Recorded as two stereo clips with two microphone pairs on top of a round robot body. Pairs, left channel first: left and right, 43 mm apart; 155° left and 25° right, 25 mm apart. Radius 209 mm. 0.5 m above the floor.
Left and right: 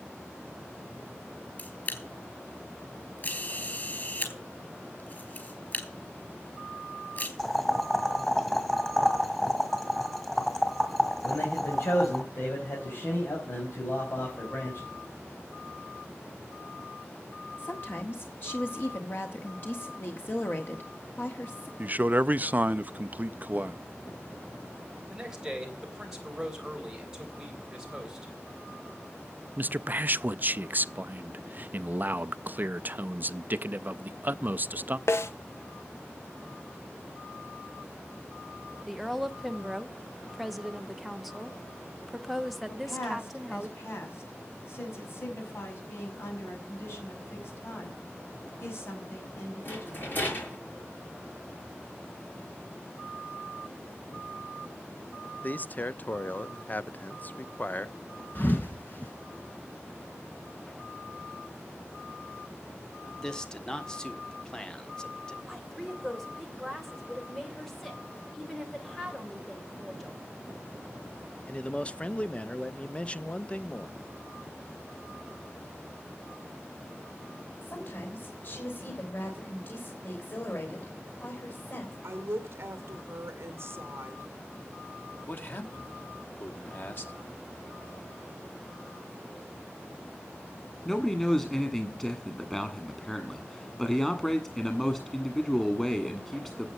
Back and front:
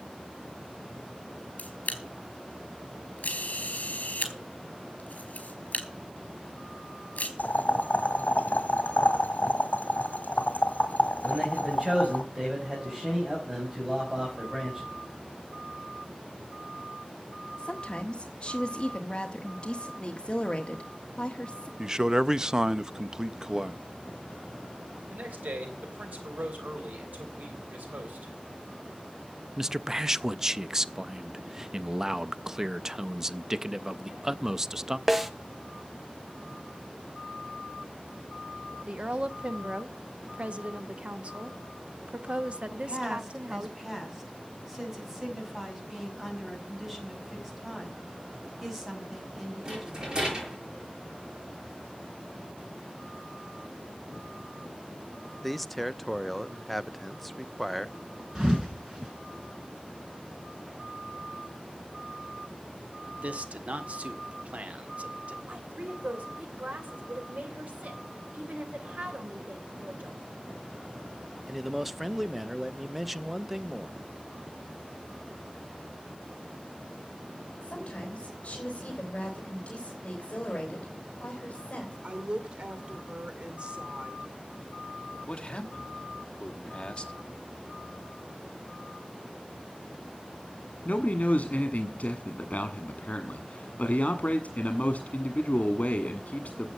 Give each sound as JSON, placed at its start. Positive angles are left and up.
{"t": 1.6, "sound": "a camera shutter", "azimuth_deg": 140, "distance_m": 3.5}
{"t": 7.4, "sound": "boiling", "azimuth_deg": 170, "distance_m": 1.2}
{"t": 11.2, "sound": "a man speaking", "azimuth_deg": 60, "distance_m": 4.5}
{"t": 17.6, "sound": "a woman speaking", "azimuth_deg": 115, "distance_m": 1.4}
{"t": 21.8, "sound": "a man speaking", "azimuth_deg": -75, "distance_m": 0.7}
{"t": 25.1, "sound": "a man speaking", "azimuth_deg": -15, "distance_m": 3.5}
{"t": 29.6, "sound": "a man speaking", "azimuth_deg": -90, "distance_m": 0.7}
{"t": 35.1, "sound": "a snare drum", "azimuth_deg": 60, "distance_m": 0.6}
{"t": 38.9, "sound": "a woman speaking", "azimuth_deg": 5, "distance_m": 1.3}
{"t": 42.7, "sound": "a woman speaking", "azimuth_deg": 60, "distance_m": 6.0}
{"t": 49.6, "sound": "a rattle", "azimuth_deg": 40, "distance_m": 6.5}
{"t": 55.4, "sound": "a man speaking", "azimuth_deg": 85, "distance_m": 0.9}
{"t": 58.4, "sound": "a thud", "azimuth_deg": 35, "distance_m": 0.5}
{"t": 63.1, "sound": "a man speaking", "azimuth_deg": 15, "distance_m": 1.6}
{"t": 65.5, "sound": "a woman speaking", "azimuth_deg": 5, "distance_m": 3.5}
{"t": 71.5, "sound": "a man speaking", "azimuth_deg": 75, "distance_m": 0.9}
{"t": 77.6, "sound": "a woman speaking", "azimuth_deg": 125, "distance_m": 4.0}
{"t": 82.0, "sound": "a woman speaking", "azimuth_deg": -60, "distance_m": 2.0}
{"t": 85.3, "sound": "a man speaking", "azimuth_deg": 115, "distance_m": 2.5}
{"t": 90.8, "sound": "a man speaking", "azimuth_deg": 160, "distance_m": 1.6}